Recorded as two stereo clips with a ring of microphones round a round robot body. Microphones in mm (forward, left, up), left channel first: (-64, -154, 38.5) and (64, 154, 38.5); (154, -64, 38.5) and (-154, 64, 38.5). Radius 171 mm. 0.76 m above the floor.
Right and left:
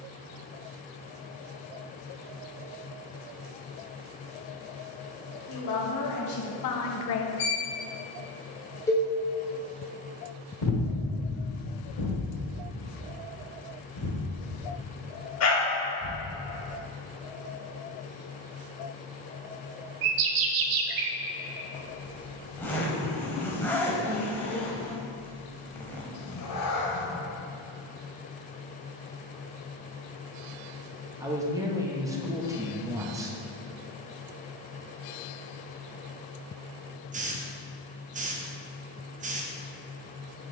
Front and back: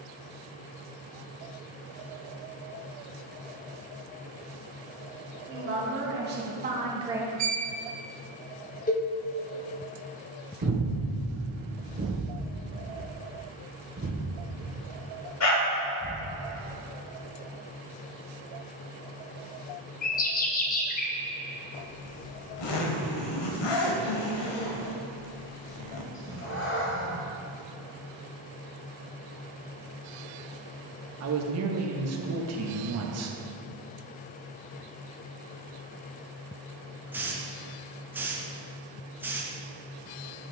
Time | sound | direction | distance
5.5 | a woman speaking | 145° right | 2 m
7.4 | a violin | 135° right | 1.6 m
8.9 | a cowbell | 40° right | 1.1 m
10.6 | breathing | 140° right | 1.4 m
15.4 | a dog barking | 65° right | 1.7 m
20.0 | a bird | 45° left | 0.6 m
21.7 | a zipper | 30° right | 1.0 m
26.1 | a cat meowing | 75° right | 0.9 m
31.2 | a man speaking | 145° left | 0.9 m
37.1 | a hiss | 85° left | 0.7 m